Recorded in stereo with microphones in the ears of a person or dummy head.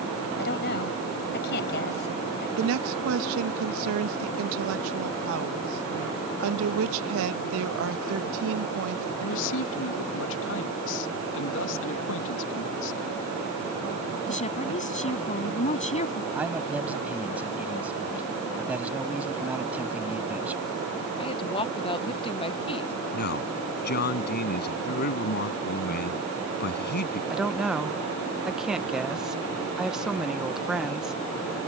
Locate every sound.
0.4 s a woman speaking: 60° left (ahead or behind)
2.6 s a woman speaking: 75° right (ahead or behind)
9.2 s a man speaking: 75° left (ahead or behind)
14.3 s a woman speaking: 35° left (ahead or behind)
16.3 s a man speaking: 10° right (ahead or behind)
21.2 s a woman speaking: 35° left (ahead or behind)
23.1 s a man speaking: 50° left (ahead or behind)
27.3 s a woman speaking: 5° right (ahead or behind)